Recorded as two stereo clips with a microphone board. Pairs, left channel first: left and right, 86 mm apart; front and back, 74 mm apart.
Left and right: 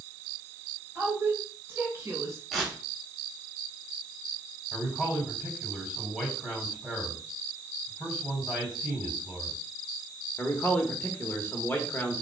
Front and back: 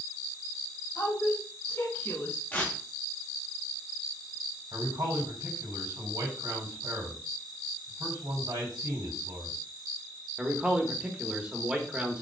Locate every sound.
0.9 s a woman speaking: 30° right, 2 m; by 2.4 s 50° right, 1.7 m
2.5 s tearing paper: straight ahead, 1.2 m
4.7 s a man speaking: straight behind, 2.5 m
10.4 s a man speaking: 120° left, 1.0 m